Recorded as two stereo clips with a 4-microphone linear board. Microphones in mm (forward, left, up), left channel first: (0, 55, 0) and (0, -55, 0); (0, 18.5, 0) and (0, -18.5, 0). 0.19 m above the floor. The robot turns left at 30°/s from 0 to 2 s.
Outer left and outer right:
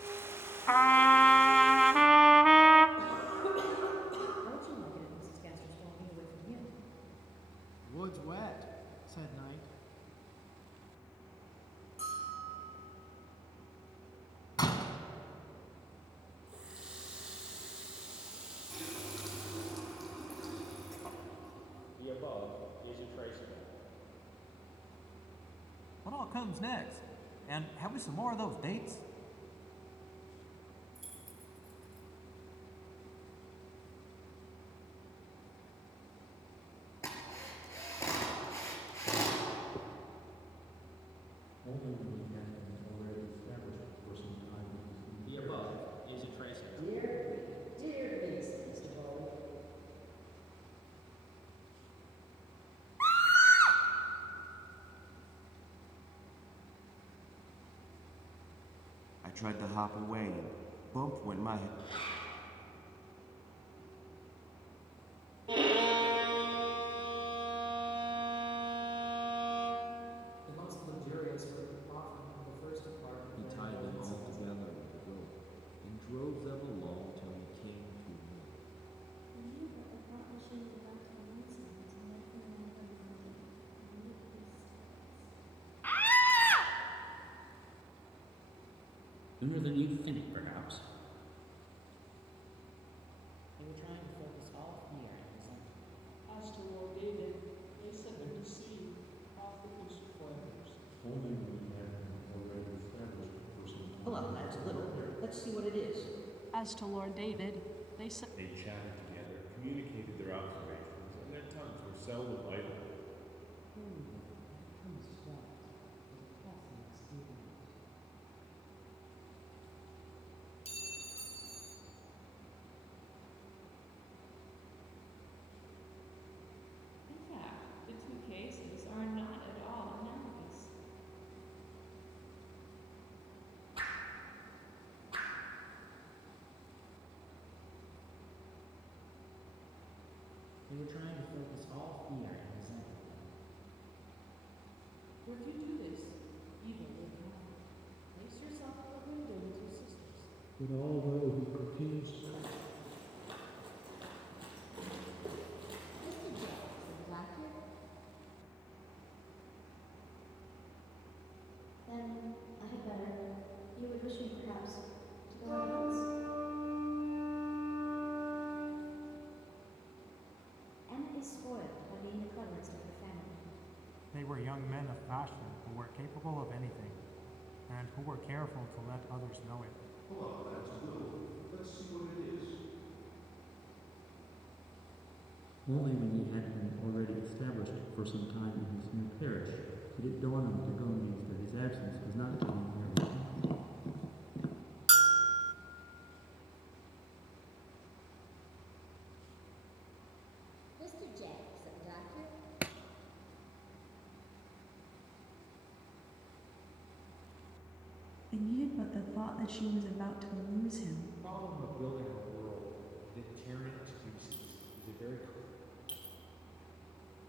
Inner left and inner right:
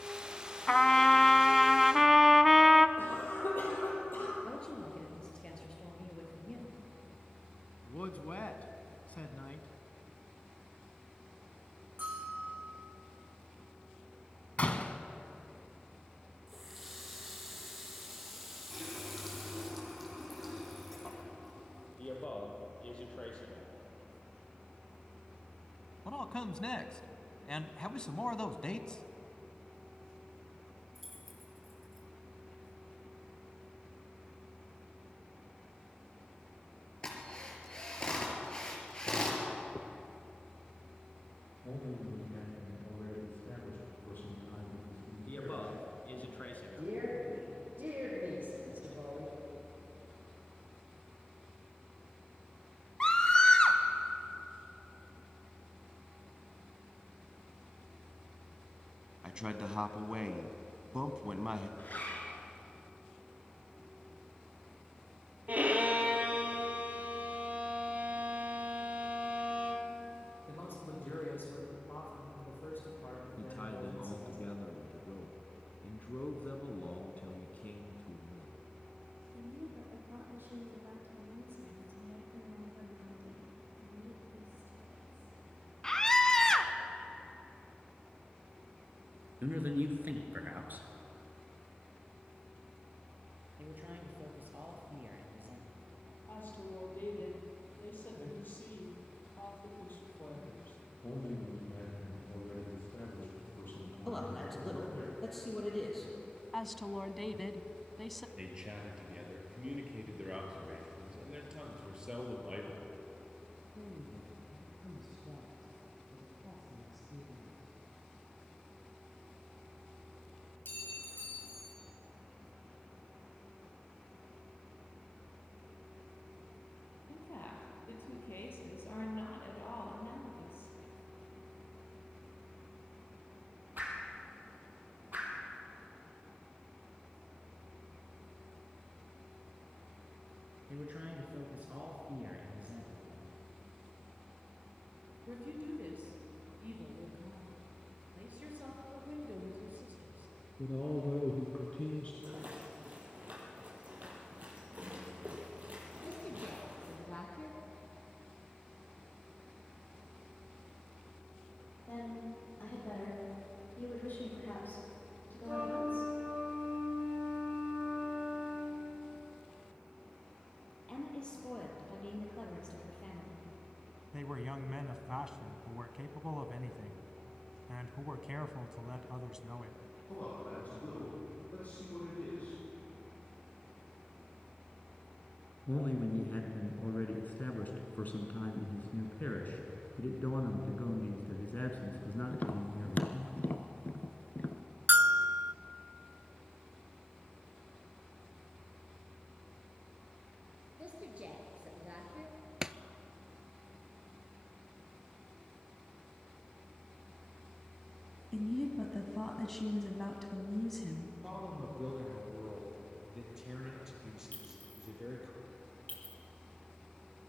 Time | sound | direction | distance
0.7 | a trumpet | 35° left | 0.6 m
3.0 | a cough | 70° left (ahead or behind) | 6.5 m
4.4 | a woman speaking | 25° left (ahead or behind) | 4.5 m
7.8 | a man speaking | 40° left (ahead or behind) | 1.2 m
12.0 | a bell | 65° right (ahead or behind) | 6.5 m
14.6 | a door slam | 40° left (ahead or behind) | 1.3 m
16.5 | a running tap | 10° right (ahead or behind) | 4 m
18.7 | a running tap | centre (ahead or behind) | 5 m
22.0 | a man speaking | 35° left (ahead or behind) | 4.5 m
26.1 | a man speaking | 25° left (ahead or behind) | 1.0 m
30.9 | keys jangling | 5° right (ahead or behind) | 3 m
37.0 | a drill | 25° left (ahead or behind) | 4.5 m
39.8 | a dropped coin | 25° left (ahead or behind) | 0.8 m
41.6 | a man speaking | 65° left (ahead or behind) | 8.5 m
45.3 | a man speaking | 45° left (ahead or behind) | 2 m
46.8 | a woman speaking | 70° right (ahead or behind) | 9.5 m
53.0 | a scream | 25° left (ahead or behind) | 1.0 m
59.2 | a man speaking | 25° right (ahead or behind) | 1.4 m
61.8 | a zipper | 55° left (ahead or behind) | 3 m
65.5 | a violin | 45° right (ahead or behind) | 2.5 m
70.5 | a man speaking | 65° left (ahead or behind) | 7.5 m
73.4 | a man speaking | 45° left (ahead or behind) | 1.6 m
79.3 | a woman speaking | 80° right | 6 m
85.8 | a scream | 15° left (ahead or behind) | 1.3 m
89.4 | a man speaking | 60° right (ahead or behind) | 3 m
93.6 | a man speaking | 55° right (ahead or behind) | 3.5 m
96.3 | a woman speaking | 60° left (ahead or behind) | 5.5 m
101.0 | a man speaking | 65° left (ahead or behind) | 7 m
104.0 | a man speaking | 10° left (ahead or behind) | 6.5 m
106.5 | a woman speaking | 5° left (ahead or behind) | 1.1 m
108.4 | a man speaking | 25° right (ahead or behind) | 4 m
113.8 | a woman speaking | centre (ahead or behind) | 3.5 m
120.7 | a clink | 70° left (ahead or behind) | 3 m
127.1 | a woman speaking | 75° left (ahead or behind) | 4.5 m
133.8 | a whoosh | 55° right (ahead or behind) | 4.5 m
140.7 | a man speaking | 45° right (ahead or behind) | 2.5 m
145.3 | a woman speaking | 50° right (ahead or behind) | 4.5 m
150.6 | a man speaking | 35° left (ahead or behind) | 2 m
152.2 | a rattle | 45° right (ahead or behind) | 5 m
156.0 | a woman speaking | 40° left (ahead or behind) | 1.9 m
161.9 | a woman speaking | 65° left (ahead or behind) | 9.5 m
165.4 | a flute | 35° right (ahead or behind) | 4 m
170.9 | a woman speaking | 25° left (ahead or behind) | 5 m
174.1 | a man speaking | 15° right (ahead or behind) | 1.3 m
180.1 | a man speaking | 45° left (ahead or behind) | 7.5 m
185.7 | a man speaking | 50° left (ahead or behind) | 2.5 m
192.3 | tapping | 50° left (ahead or behind) | 1.0 m
194.9 | a bell | 75° right (ahead or behind) | 0.5 m
200.8 | a woman speaking | 35° right (ahead or behind) | 3.5 m
202.6 | a pop | 15° right (ahead or behind) | 0.6 m
208.3 | a woman speaking | 5° left (ahead or behind) | 1.6 m
211.2 | a man speaking | 15° right (ahead or behind) | 6 m
214.3 | a clink | 45° left (ahead or behind) | 3 m